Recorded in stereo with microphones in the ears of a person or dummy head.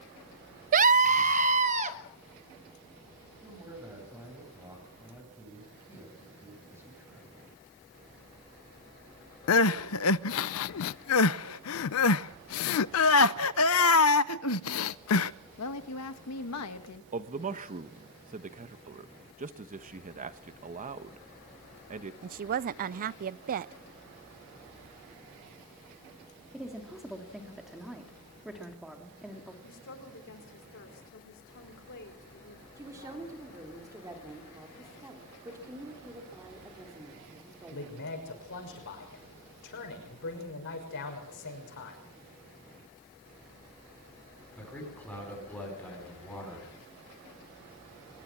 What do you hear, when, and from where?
0.7 s a scream: 40° right (ahead or behind), 0.6 m
3.4 s a man speaking: 15° right (ahead or behind), 10 m
9.5 s crying: 70° left (ahead or behind), 0.5 m
15.6 s a woman speaking: 80° left, 1.7 m
17.1 s a man speaking: 35° right (ahead or behind), 1.1 m
22.2 s a woman speaking: 45° right (ahead or behind), 0.5 m
26.5 s a woman speaking: centre (ahead or behind), 3 m
29.6 s a woman speaking: 65° left (ahead or behind), 3.5 m
32.8 s a woman speaking: 15° right (ahead or behind), 3.5 m
37.7 s a man speaking: 65° left (ahead or behind), 6 m
44.6 s a man speaking: 5° left (ahead or behind), 9.5 m